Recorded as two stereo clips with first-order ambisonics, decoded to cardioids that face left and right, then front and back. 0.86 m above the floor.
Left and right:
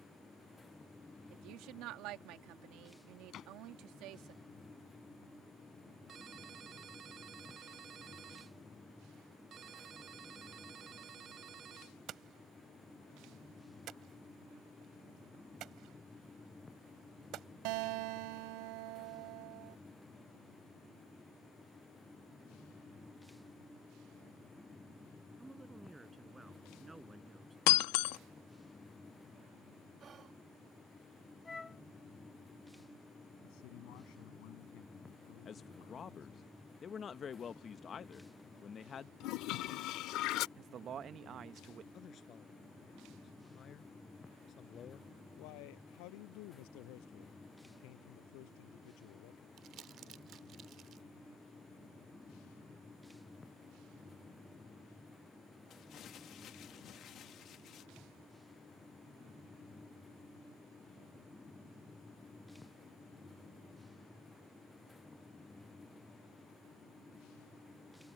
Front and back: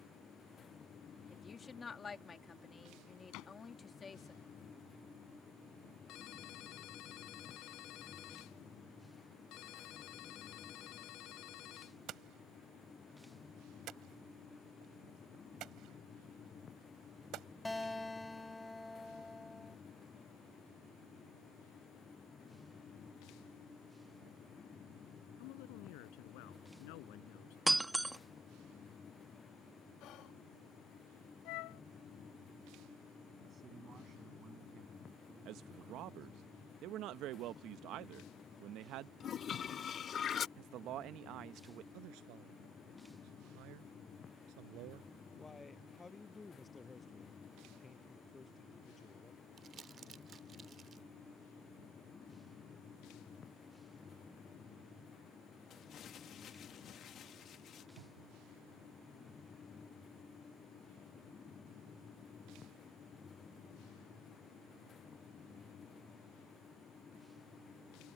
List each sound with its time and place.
1.3 s a woman speaking: 70° right
3.3 s a door slam: 35° left
6.1 s a ringtone: 35° right
12.1 s hammering: 135° right
17.6 s a guitar: 80° right
25.4 s a woman speaking: 10° right
27.7 s breaking glass: 95° left
30.0 s whispering: 30° right
31.4 s a flute: 15° left
33.4 s a man speaking: 110° left
35.5 s a man speaking: 150° left
39.2 s a toilet flushing: 60° left
40.6 s a man speaking: 145° right
41.9 s a man speaking: 150° left
45.4 s a man speaking: 75° left
49.6 s crumpling: 125° right
55.7 s crumpling: 45° left
58.0 s a cupboard door: straight behind